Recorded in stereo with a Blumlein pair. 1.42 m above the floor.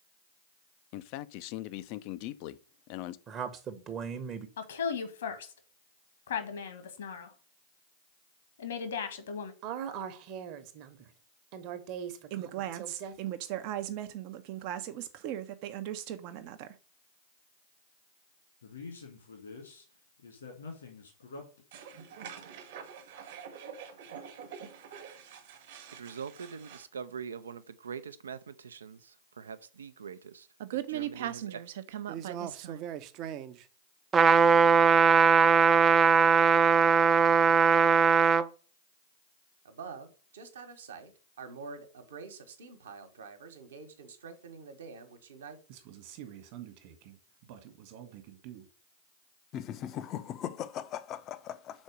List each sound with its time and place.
0.9 s a man speaking: 45° left, 0.5 m
3.3 s a man speaking: 25° right, 0.9 m
4.6 s a woman speaking: 65° left, 1.5 m
9.6 s a woman speaking: 45° right, 1.2 m
12.3 s a woman speaking: 45° right, 0.7 m
18.6 s a man speaking: 70° left, 2 m
21.7 s dishes clattering: 55° right, 1.5 m
25.9 s a man speaking: 70° right, 0.6 m
30.6 s a woman speaking: 55° right, 0.7 m
32.1 s a man speaking: 40° right, 0.8 m
34.1 s a trumpet: 20° right, 0.5 m
39.6 s a man speaking: 65° right, 1.3 m
45.7 s a man speaking: 45° right, 1.6 m
49.5 s laughter: 35° left, 0.6 m